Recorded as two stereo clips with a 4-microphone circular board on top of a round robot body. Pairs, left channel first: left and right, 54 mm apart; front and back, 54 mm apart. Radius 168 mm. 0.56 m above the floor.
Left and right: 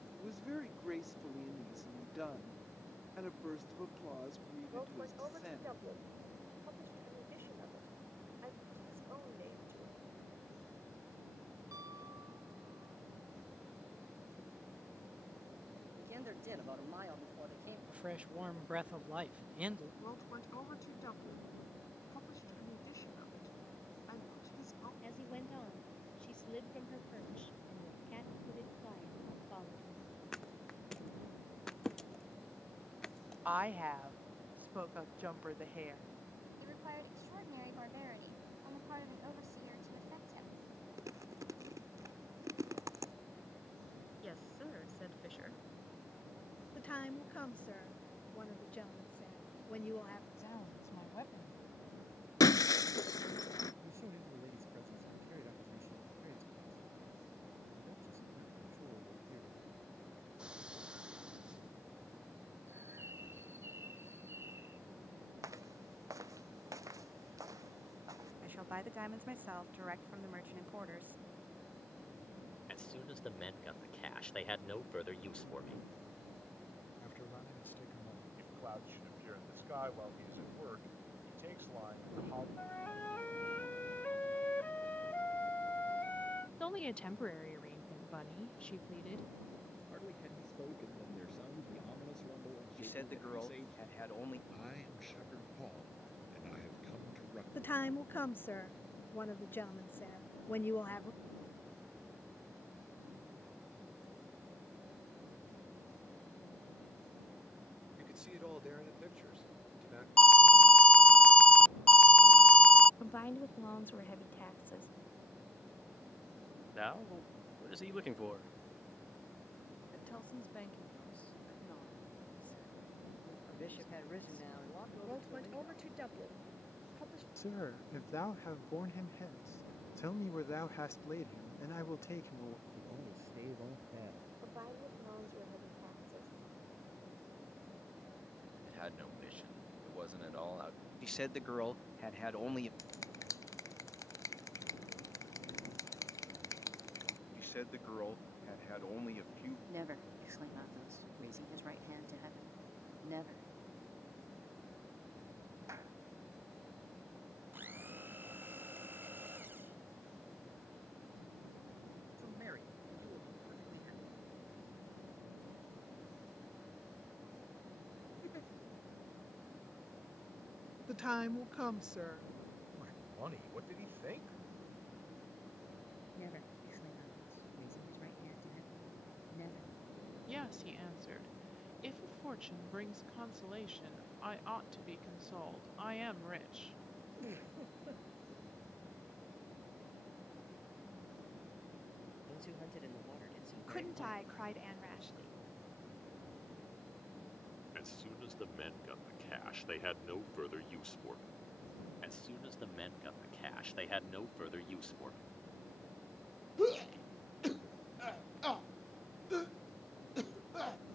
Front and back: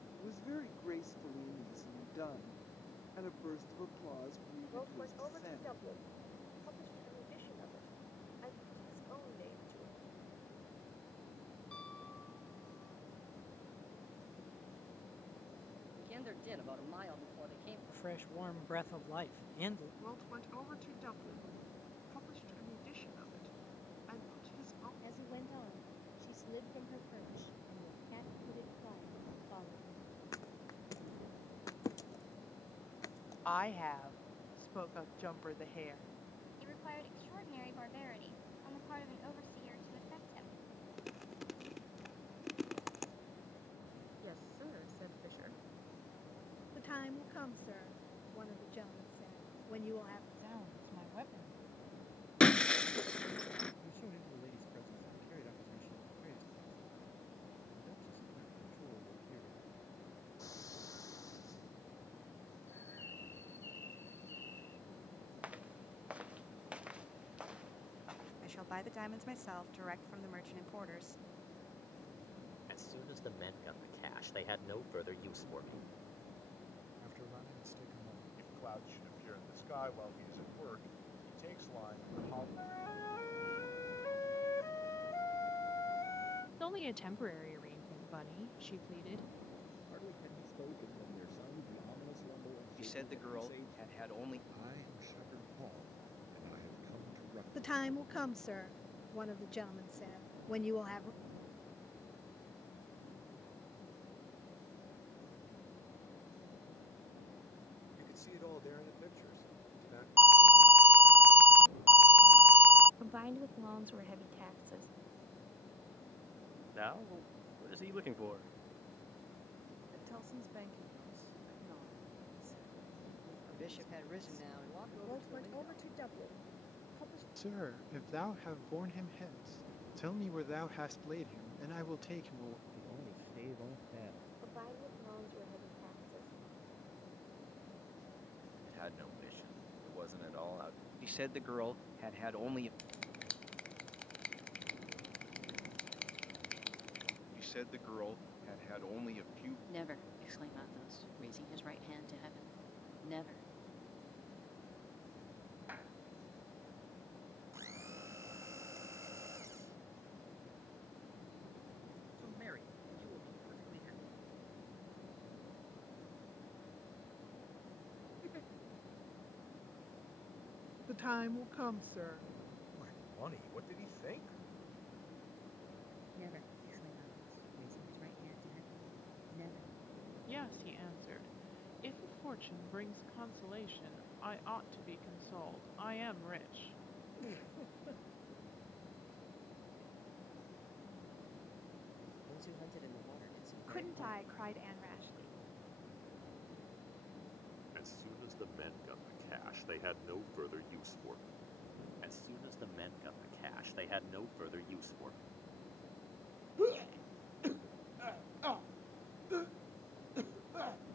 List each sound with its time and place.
0.1 s a woman speaking: straight ahead
4.7 s a woman speaking: 45° right
11.7 s a piano: 70° right
15.9 s a man speaking: 125° right
17.9 s a man speaking: 30° right
20.0 s a woman speaking: 75° left
25.0 s a woman speaking: 20° left
30.3 s a thud: 10° left
33.5 s a woman speaking: 50° right
36.6 s a woman speaking: 60° right
41.0 s chewing: 90° right
44.2 s a woman speaking: straight behind
46.8 s a woman speaking: 40° left
50.4 s a woman speaking: 125° left
52.4 s breaking glass: 75° left
53.8 s a man speaking: 50° right
60.4 s breaking glass: 15° right
62.7 s a bird: 45° right
65.4 s footsteps: 115° right; by 68.3 s 105° right
68.4 s a woman speaking: 105° right
72.7 s a man speaking: 20° left
77.0 s a man speaking: 145° left
78.4 s a man speaking: 40° right
82.6 s a flute: 25° left
86.6 s a woman speaking: 60° left
89.9 s a man speaking: 10° left
92.8 s a man speaking: 70° left
94.5 s a man speaking: straight behind
97.5 s a woman speaking: 75° left
108.0 s a man speaking: 15° right
110.2 s an alarm: 150° left
113.0 s a woman speaking: 130° left
116.8 s a man speaking: 170° right
119.9 s a woman speaking: 155° left
123.5 s a man speaking: 105° left
125.0 s a woman speaking: 10° right
127.4 s a man speaking: 85° left
132.7 s a man speaking: 125° right
134.4 s a woman speaking: 125° right
138.7 s a man speaking: 150° right
141.0 s a man speaking: 160° left
142.8 s a finger snap: 70° left
147.3 s a man speaking: 60° left
149.7 s a woman speaking: 70° right
155.7 s a clap: 120° right
157.5 s a blender: 145° right
162.2 s a man speaking: 125° right
168.2 s a giggle: 55° left
170.9 s a woman speaking: 155° right
172.7 s a man speaking: 40° right
176.2 s a woman speaking: 135° left
180.3 s a woman speaking: 20° right
187.2 s a giggle: 45° right
192.3 s a man speaking: 15° left
193.7 s a woman speaking: 165° right
197.8 s a man speaking: 170° left
202.0 s a man speaking: 160° left
206.6 s a shout: straight behind